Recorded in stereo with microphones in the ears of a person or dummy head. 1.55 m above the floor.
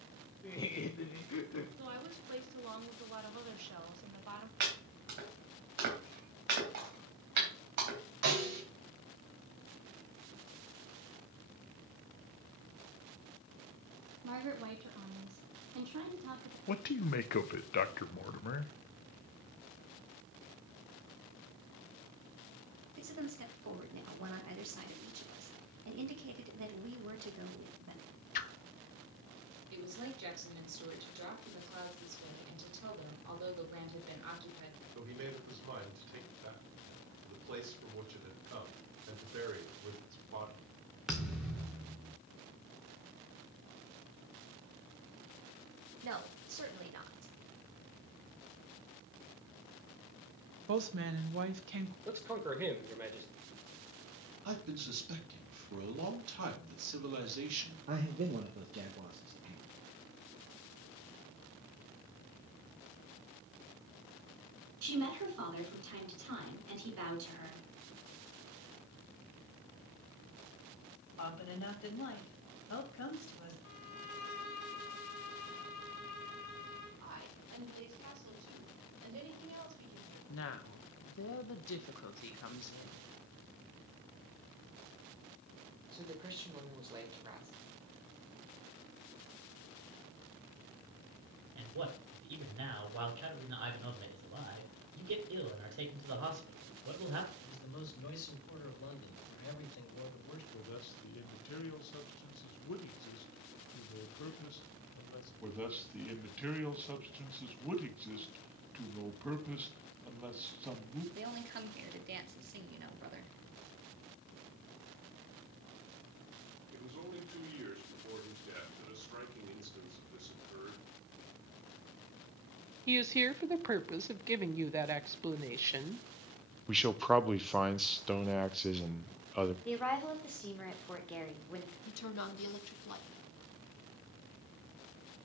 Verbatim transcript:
So I was placed along with a lot of other shells in the bottom. Margaret wiped her eyes and tried to talk about... What do you make of it, Doctor Mortimer? Fixitham stepped forward now, one on either side of each of us, and indicated that we were to go with them. It was like Jackson and Stewart to drop from the clouds this way and to tell them, although the land had been occupied... So he made up his mind to take it back to the place from which it had come, and to bury it with its body. No, certainly not. Both man and wife came... Let's conquer him, Your Majesty. I've been suspecting for a long time that civilization... I have been one of those jagbosses of you. She met her father from time to time, and he bowed to her. Often enough in life, help comes to us. Aye, and Blaze Castle too, and anything else we can hear. Now, there the difficulty comes in. So the Christian woman was laid to rest. And what if even now, while Katerina Ivanovna is alive, you get ill and are taken to the hospital? What will happen? It is the most noisome quarter of London, where everything bore the worst... Where thus the immaterial substances would exist to no purpose unless... Where thus the immaterial substances would exist to no purpose unless some group... They only come here to dance and sing, you know, brother. It was only two years before his death that a striking instance of this occurred. He is here for the purpose of giving you that explanation. We shall probably find stone axes and other... The arrival of the steamer at Port Garry when... He turned on the electric light.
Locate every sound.
0.4 s laughter: 5° left (ahead or behind), 0.7 m; by 1.7 s 80° left, 1.2 m
1.8 s a woman speaking: 80° right, 2 m
4.6 s chopping: 50° right (ahead or behind), 4 m
8.2 s a snare drum: 55° right (ahead or behind), 5 m
14.2 s a woman speaking: 75° right (ahead or behind), 1.2 m
16.7 s a man speaking: 45° left (ahead or behind), 0.8 m
23.0 s a woman speaking: 75° right (ahead or behind), 2.5 m
28.4 s a whoosh: 50° left (ahead or behind), 0.8 m
29.7 s a woman speaking: 85° right, 5.5 m
35.0 s a man speaking: 60° right (ahead or behind), 4 m
41.1 s a thud: centre (ahead or behind), 1.6 m
46.0 s a woman speaking: 80° right, 2 m
50.7 s a woman speaking: 60° right (ahead or behind), 1.2 m
52.0 s a man speaking: 15° right (ahead or behind), 1.9 m
54.5 s a man speaking: 80° right, 3 m
57.9 s a man speaking: 40° right (ahead or behind), 1.5 m
64.8 s a woman speaking: 85° right, 5.5 m
71.2 s a woman speaking: 75° left (ahead or behind), 3 m
73.6 s a violin: 70° left (ahead or behind), 2.5 m
77.0 s a woman speaking: 80° right, 6 m
80.3 s a woman speaking: 65° left (ahead or behind), 1.3 m
85.9 s a man speaking: 20° right (ahead or behind), 2.5 m
91.5 s a man speaking: 90° right, 6.5 m
97.4 s a man speaking: 75° left (ahead or behind), 2.5 m
100.5 s a man speaking: 90° left, 1.3 m
105.4 s a man speaking: 10° right (ahead or behind), 2 m
111.2 s a woman speaking: 50° right (ahead or behind), 2 m
116.7 s a man speaking: 55° right (ahead or behind), 4.5 m
122.9 s a woman speaking: 15° right (ahead or behind), 0.6 m
126.7 s a man speaking: centre (ahead or behind), 0.5 m
129.7 s a woman speaking: 5° left (ahead or behind), 1.8 m
131.8 s a woman speaking: 80° left, 1.3 m